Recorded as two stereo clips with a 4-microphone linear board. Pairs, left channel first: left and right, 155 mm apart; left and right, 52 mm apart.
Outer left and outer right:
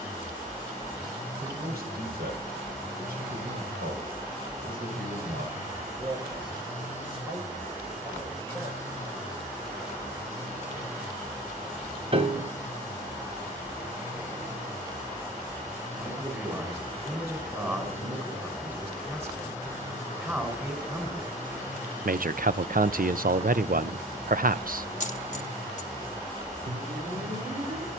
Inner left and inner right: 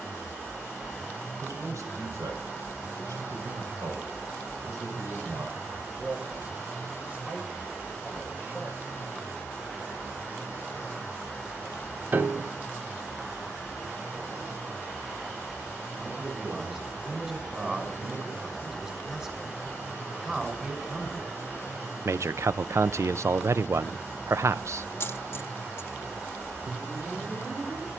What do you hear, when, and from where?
1.4 s a man speaking: 85° right, 6.5 m
5.8 s a man speaking: 35° right (ahead or behind), 5.5 m
12.1 s a piano: 40° right (ahead or behind), 0.9 m
16.0 s a man speaking: 15° right (ahead or behind), 5.5 m
22.1 s a man speaking: 65° right (ahead or behind), 0.6 m
25.0 s a dropped coin: 50° left (ahead or behind), 0.9 m
26.7 s a whoosh: 65° right (ahead or behind), 4 m